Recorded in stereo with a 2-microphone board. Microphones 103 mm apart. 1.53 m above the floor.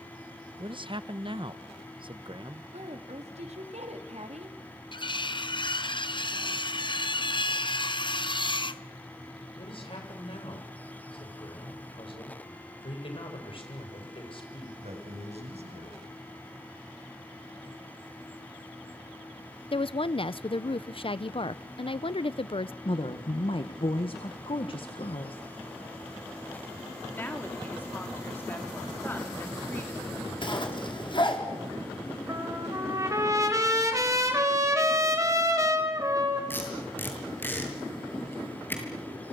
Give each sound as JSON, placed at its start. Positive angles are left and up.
{"t": 0.6, "sound": "a man speaking", "side_deg": -50, "distance_m": 1.1}
{"t": 2.7, "sound": "a woman speaking", "side_deg": -85, "distance_m": 3.0}
{"t": 4.9, "sound": "cutlery clinking", "side_deg": 45, "distance_m": 1.0}
{"t": 9.6, "sound": "a man speaking", "side_deg": 55, "distance_m": 8.0}
{"t": 14.8, "sound": "a man speaking", "side_deg": -75, "distance_m": 7.0}
{"t": 19.7, "sound": "a woman speaking", "side_deg": 55, "distance_m": 0.6}
{"t": 22.9, "sound": "a woman speaking", "side_deg": 55, "distance_m": 1.8}
{"t": 27.1, "sound": "a woman speaking", "side_deg": 20, "distance_m": 4.5}
{"t": 30.4, "sound": "a zipper", "side_deg": 50, "distance_m": 4.5}
{"t": 32.3, "sound": "a trumpet", "side_deg": -30, "distance_m": 5.0}
{"t": 36.5, "sound": "tape being pulled", "side_deg": 20, "distance_m": 6.5}